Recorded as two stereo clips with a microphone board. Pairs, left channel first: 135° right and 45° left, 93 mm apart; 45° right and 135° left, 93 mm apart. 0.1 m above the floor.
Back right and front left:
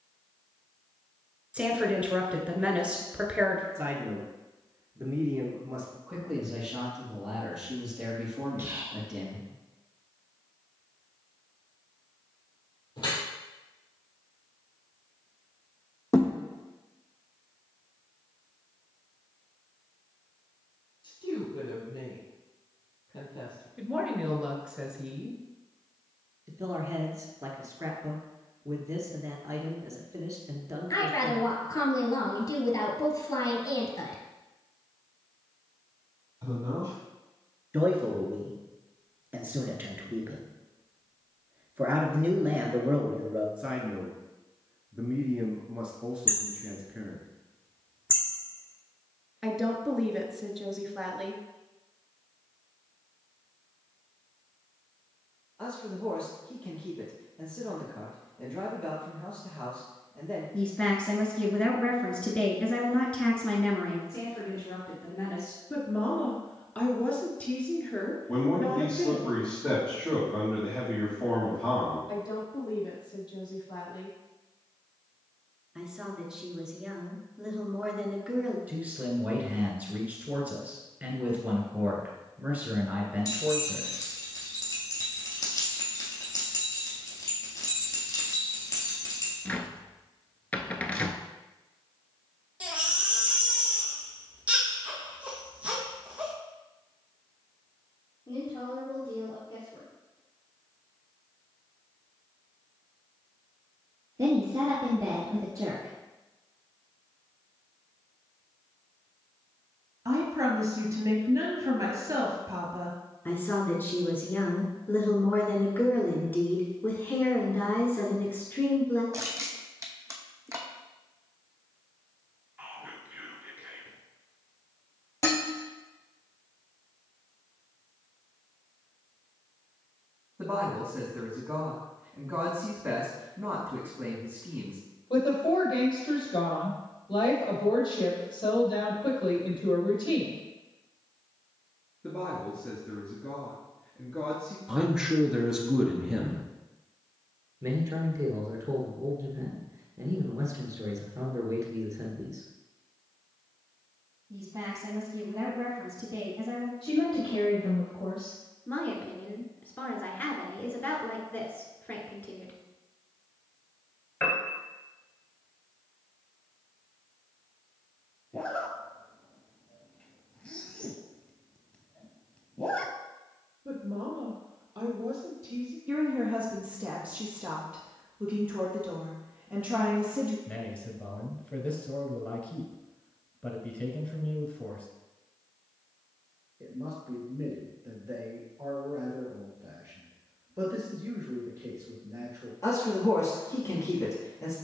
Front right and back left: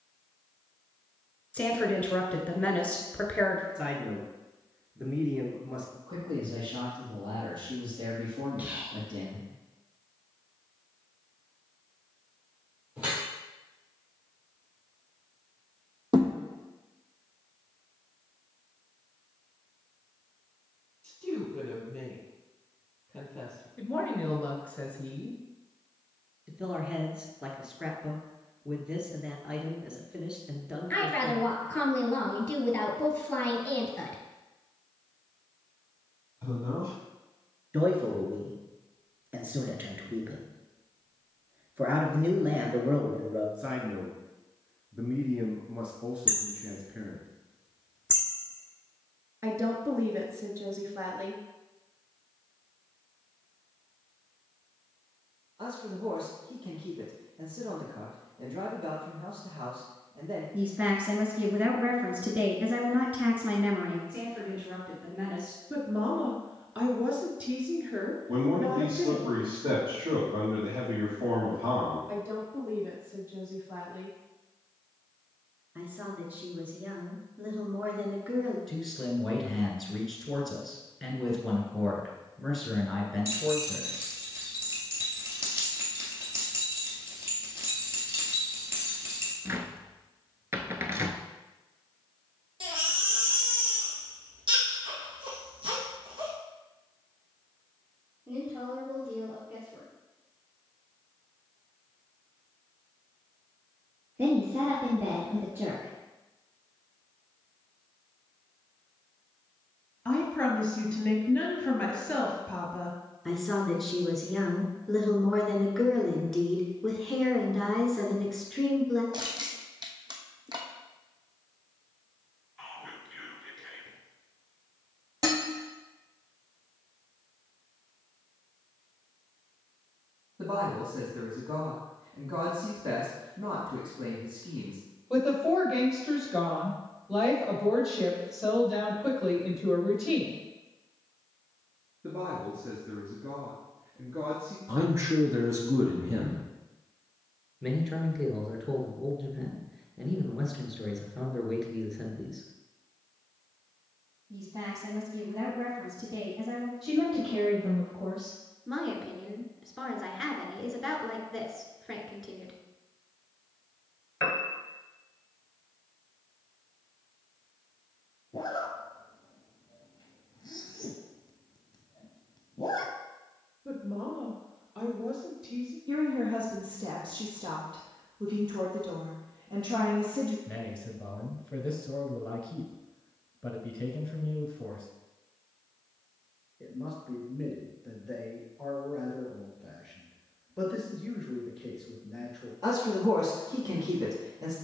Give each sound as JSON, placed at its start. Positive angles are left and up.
{"t": 1.5, "sound": "a woman speaking", "azimuth_deg": -5, "distance_m": 1.1}
{"t": 3.8, "sound": "a man speaking", "azimuth_deg": 60, "distance_m": 1.3}
{"t": 6.1, "sound": "a man speaking", "azimuth_deg": 125, "distance_m": 3.0}
{"t": 8.6, "sound": "whispering", "azimuth_deg": 75, "distance_m": 1.3}
{"t": 13.0, "sound": "dripping", "azimuth_deg": -155, "distance_m": 3.0}
{"t": 16.1, "sound": "a thud", "azimuth_deg": 170, "distance_m": 1.5}
{"t": 21.0, "sound": "a woman speaking", "azimuth_deg": -125, "distance_m": 2.5}
{"t": 23.8, "sound": "a woman speaking", "azimuth_deg": -20, "distance_m": 1.1}
{"t": 26.5, "sound": "a man speaking", "azimuth_deg": 60, "distance_m": 1.3}
{"t": 30.9, "sound": "a woman speaking", "azimuth_deg": -110, "distance_m": 1.6}
{"t": 36.4, "sound": "a man speaking", "azimuth_deg": 85, "distance_m": 2.5}
{"t": 37.7, "sound": "a man speaking", "azimuth_deg": 90, "distance_m": 1.3}
{"t": 43.6, "sound": "a man speaking", "azimuth_deg": 95, "distance_m": 1.1}
{"t": 46.3, "sound": "hammering", "azimuth_deg": -160, "distance_m": 1.3}
{"t": 49.4, "sound": "a woman speaking", "azimuth_deg": 130, "distance_m": 1.2}
{"t": 55.6, "sound": "a man speaking", "azimuth_deg": 150, "distance_m": 3.0}
{"t": 60.5, "sound": "a woman speaking", "azimuth_deg": 165, "distance_m": 1.1}
{"t": 64.1, "sound": "a woman speaking", "azimuth_deg": -155, "distance_m": 2.0}
{"t": 65.7, "sound": "a woman speaking", "azimuth_deg": -175, "distance_m": 1.5}
{"t": 68.3, "sound": "a man speaking", "azimuth_deg": 150, "distance_m": 3.0}
{"t": 72.1, "sound": "a woman speaking", "azimuth_deg": -165, "distance_m": 2.5}
{"t": 75.8, "sound": "a woman speaking", "azimuth_deg": 110, "distance_m": 1.4}
{"t": 78.7, "sound": "a man speaking", "azimuth_deg": 40, "distance_m": 1.6}
{"t": 83.2, "sound": "keys jangling", "azimuth_deg": -175, "distance_m": 1.8}
{"t": 89.5, "sound": "a cupboard door", "azimuth_deg": 165, "distance_m": 0.6}
{"t": 92.6, "sound": "a baby crying", "azimuth_deg": 120, "distance_m": 2.5}
{"t": 98.3, "sound": "a woman speaking", "azimuth_deg": -155, "distance_m": 2.5}
{"t": 104.2, "sound": "a woman speaking", "azimuth_deg": 80, "distance_m": 1.6}
{"t": 110.0, "sound": "a woman speaking", "azimuth_deg": 25, "distance_m": 1.7}
{"t": 113.2, "sound": "a woman speaking", "azimuth_deg": -130, "distance_m": 1.1}
{"t": 119.1, "sound": "crushing", "azimuth_deg": 100, "distance_m": 0.9}
{"t": 122.6, "sound": "whispering", "azimuth_deg": 40, "distance_m": 1.2}
{"t": 125.2, "sound": "dishes clattering", "azimuth_deg": 175, "distance_m": 1.9}
{"t": 130.4, "sound": "a woman speaking", "azimuth_deg": 105, "distance_m": 3.0}
{"t": 135.1, "sound": "a woman speaking", "azimuth_deg": -140, "distance_m": 2.5}
{"t": 142.0, "sound": "a woman speaking", "azimuth_deg": 165, "distance_m": 1.4}
{"t": 144.7, "sound": "a man speaking", "azimuth_deg": 120, "distance_m": 1.3}
{"t": 147.6, "sound": "a man speaking", "azimuth_deg": 45, "distance_m": 1.3}
{"t": 154.3, "sound": "a woman speaking", "azimuth_deg": 90, "distance_m": 2.5}
{"t": 156.8, "sound": "a woman speaking", "azimuth_deg": -140, "distance_m": 3.0}
{"t": 158.7, "sound": "a woman speaking", "azimuth_deg": -140, "distance_m": 1.2}
{"t": 164.2, "sound": "a piano", "azimuth_deg": -110, "distance_m": 1.5}
{"t": 168.3, "sound": "a zipper", "azimuth_deg": -65, "distance_m": 0.8}
{"t": 173.7, "sound": "a woman speaking", "azimuth_deg": 50, "distance_m": 1.4}
{"t": 175.9, "sound": "a woman speaking", "azimuth_deg": 115, "distance_m": 2.0}
{"t": 180.5, "sound": "a man speaking", "azimuth_deg": -90, "distance_m": 1.3}
{"t": 186.6, "sound": "a man speaking", "azimuth_deg": 40, "distance_m": 1.5}
{"t": 192.6, "sound": "a man speaking", "azimuth_deg": 175, "distance_m": 2.5}